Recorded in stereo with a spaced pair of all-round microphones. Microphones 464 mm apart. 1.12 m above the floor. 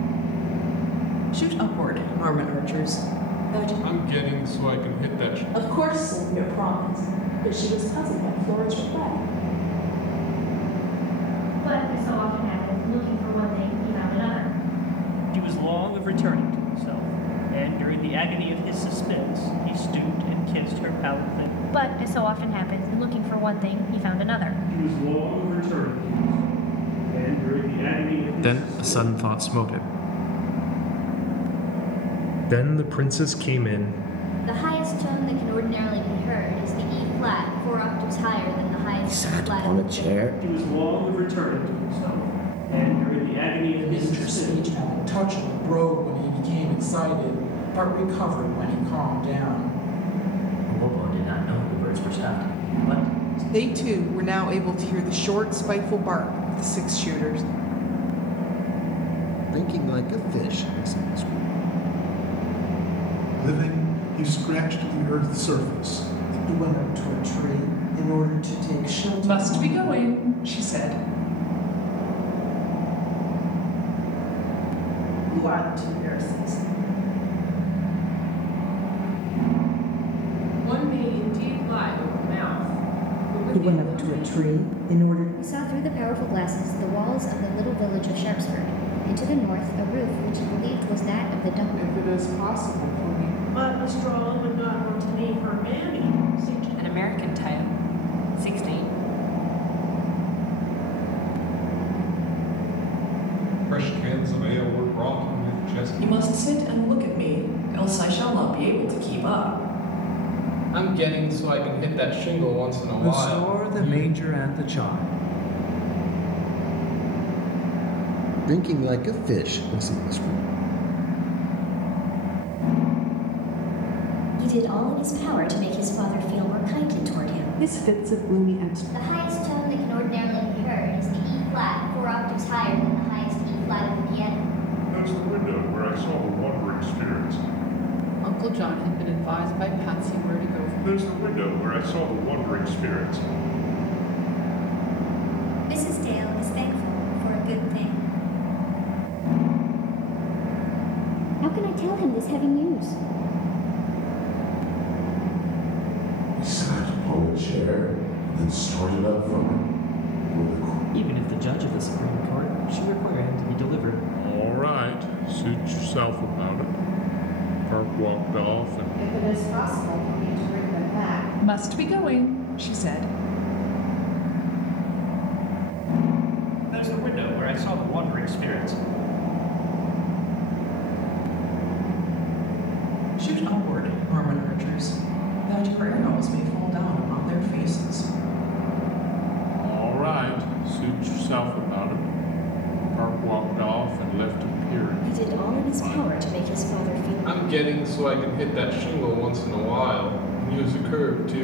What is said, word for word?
Shoot upward, Norman Archers. I'm getting so I can hit that shit. Of course, Sylvia promised, but she was puzzled by Flora's reply. But as so often happens, looking for one thing, he found another. He was long of returning to himself, and during the agony of his suspense, he stooped and kissed her pallid thing. But as so often happens, looking for one thing, he found another. He was long of returning to himself, and during the agony of his Then suspense, a sudden thought smote him. Then the princess came in. The highest tone that can ordinarily be heard is the E flat, four octaves higher than the highest flat. He sat on a chair. He was long of returning to himself, and during the agony of his Mister Sage had a touch of the brogue when he became excited, but recovered when he calmed down. Bobo did not know the birds were stopped, but they too were now able to hear the short, spiteful bark of the six shooters. Thinking like a fish, said the squirrel. Living, he scratched the earth's surface. He went up to a tree in order to take shelter. Must be going, she said. Blood to the earth. One may indeed lie with the mouth. He went up to a tree in order. He saw through the powerful glasses the walls of the little village of Sharpsburg, and to the north a roof which he believed was that of the dump. If it is possible for me. But Lestrade would not want to leave her mammy. An American type, sixteen. Fresh cans of ale were brought with Jesse. You must sit and look at me, else I shall not be able to keep up. I'm getting so I can hit that shingle once in a while. Restore the major and the child. Drinking like a fish, listened the squirrel. He did all in his power to make his father feel more kindly toward him. His fits of gloomy absence. The highest tone that can ordinarily be heard is the E flat, four octaves higher than the highest E flat of the piano. That's the window where I saw the wandering spirits. Uncle John had been advised by Patsy where to go. There's the window where I saw the wandering spirits. Missus Dale is thankful for a good thing. How can I tell him this heavy news? He sat upon a chair and then started up from it. Even if the judge of the Supreme Court should require him to be delivered. All right, suit yourself about it. Park walked off and... If it is possible for me to bring them back. Must be going, she said. There's the window where I saw the wandering spirits. Shoot upward, Norman Archers, that criminals may fall down upon their faces. All right, suit yourself about it. Park walked off and left him peering. He did all in his power to make his father feel... I'm getting so I can hit that shingle once in a while, and use a curve, too.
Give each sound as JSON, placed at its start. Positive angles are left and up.
{"t": 1.3, "sound": "a woman speaking", "side_deg": 75, "distance_m": 1.2}
{"t": 3.8, "sound": "a man speaking", "side_deg": 55, "distance_m": 1.2}
{"t": 5.5, "sound": "a woman speaking", "side_deg": -60, "distance_m": 1.6}
{"t": 11.6, "sound": "a woman speaking", "side_deg": -80, "distance_m": 6.5}
{"t": 15.3, "sound": "a man speaking", "side_deg": 75, "distance_m": 1.1}
{"t": 21.7, "sound": "a woman speaking", "side_deg": 70, "distance_m": 0.8}
{"t": 24.7, "sound": "a man speaking", "side_deg": -30, "distance_m": 2.5}
{"t": 28.4, "sound": "a man speaking", "side_deg": 40, "distance_m": 0.6}
{"t": 32.5, "sound": "a man speaking", "side_deg": 30, "distance_m": 0.6}
{"t": 34.5, "sound": "a woman speaking", "side_deg": 25, "distance_m": 1.5}
{"t": 39.0, "sound": "a man speaking", "side_deg": -25, "distance_m": 0.7}
{"t": 40.4, "sound": "a man speaking", "side_deg": 10, "distance_m": 3.5}
{"t": 43.8, "sound": "a woman speaking", "side_deg": -65, "distance_m": 4.5}
{"t": 50.7, "sound": "a man speaking", "side_deg": -75, "distance_m": 4.5}
{"t": 53.5, "sound": "a woman speaking", "side_deg": 0, "distance_m": 1.1}
{"t": 59.5, "sound": "a man speaking", "side_deg": 35, "distance_m": 0.7}
{"t": 63.4, "sound": "a man speaking", "side_deg": -35, "distance_m": 2.5}
{"t": 66.5, "sound": "a woman speaking", "side_deg": -50, "distance_m": 3.5}
{"t": 69.2, "sound": "a woman speaking", "side_deg": -70, "distance_m": 3.5}
{"t": 75.2, "sound": "a woman speaking", "side_deg": -85, "distance_m": 5.5}
{"t": 80.6, "sound": "a woman speaking", "side_deg": -35, "distance_m": 5.5}
{"t": 83.5, "sound": "a woman speaking", "side_deg": -25, "distance_m": 0.7}
{"t": 85.4, "sound": "a woman speaking", "side_deg": 20, "distance_m": 0.7}
{"t": 91.8, "sound": "a woman speaking", "side_deg": -60, "distance_m": 1.8}
{"t": 93.5, "sound": "a woman speaking", "side_deg": -40, "distance_m": 5.5}
{"t": 96.8, "sound": "a woman speaking", "side_deg": 80, "distance_m": 1.5}
{"t": 103.7, "sound": "a man speaking", "side_deg": -60, "distance_m": 5.5}
{"t": 106.0, "sound": "a woman speaking", "side_deg": -70, "distance_m": 4.5}
{"t": 110.7, "sound": "a man speaking", "side_deg": -80, "distance_m": 2.5}
{"t": 113.0, "sound": "a man speaking", "side_deg": 25, "distance_m": 1.0}
{"t": 118.5, "sound": "a man speaking", "side_deg": -20, "distance_m": 0.6}
{"t": 124.4, "sound": "a woman speaking", "side_deg": -50, "distance_m": 3.0}
{"t": 127.6, "sound": "a woman speaking", "side_deg": -50, "distance_m": 0.6}
{"t": 128.9, "sound": "a woman speaking", "side_deg": -80, "distance_m": 5.0}
{"t": 134.9, "sound": "a man speaking", "side_deg": -40, "distance_m": 5.0}
{"t": 138.2, "sound": "a woman speaking", "side_deg": -75, "distance_m": 1.9}
{"t": 140.8, "sound": "a man speaking", "side_deg": 30, "distance_m": 2.5}
{"t": 145.7, "sound": "a woman speaking", "side_deg": -50, "distance_m": 3.0}
{"t": 151.4, "sound": "a woman speaking", "side_deg": 15, "distance_m": 0.5}
{"t": 156.3, "sound": "a man speaking", "side_deg": -50, "distance_m": 4.5}
{"t": 160.9, "sound": "a man speaking", "side_deg": 45, "distance_m": 0.9}
{"t": 164.1, "sound": "a man speaking", "side_deg": 30, "distance_m": 0.6}
{"t": 169.0, "sound": "a woman speaking", "side_deg": -70, "distance_m": 2.5}
{"t": 171.4, "sound": "a woman speaking", "side_deg": 60, "distance_m": 0.6}
{"t": 176.7, "sound": "a man speaking", "side_deg": -60, "distance_m": 2.0}
{"t": 183.2, "sound": "a woman speaking", "side_deg": 65, "distance_m": 3.0}
{"t": 189.5, "sound": "a man speaking", "side_deg": -65, "distance_m": 1.6}
{"t": 195.0, "sound": "a woman speaking", "side_deg": 20, "distance_m": 1.8}
{"t": 197.2, "sound": "a man speaking", "side_deg": 0, "distance_m": 3.5}